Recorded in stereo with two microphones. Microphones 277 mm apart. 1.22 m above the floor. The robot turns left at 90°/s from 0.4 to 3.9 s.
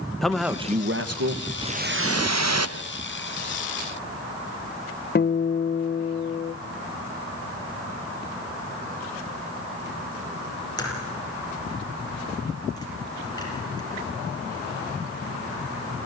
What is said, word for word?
Come out, you rascal.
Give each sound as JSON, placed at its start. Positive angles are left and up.
{"t": 0.2, "sound": "a man speaking", "azimuth_deg": 0, "distance_m": 1.1}
{"t": 1.6, "sound": "a whoosh", "azimuth_deg": -20, "distance_m": 0.6}
{"t": 5.2, "sound": "a guitar", "side_deg": 35, "distance_m": 0.5}
{"t": 10.8, "sound": "a crack", "side_deg": 15, "distance_m": 7.0}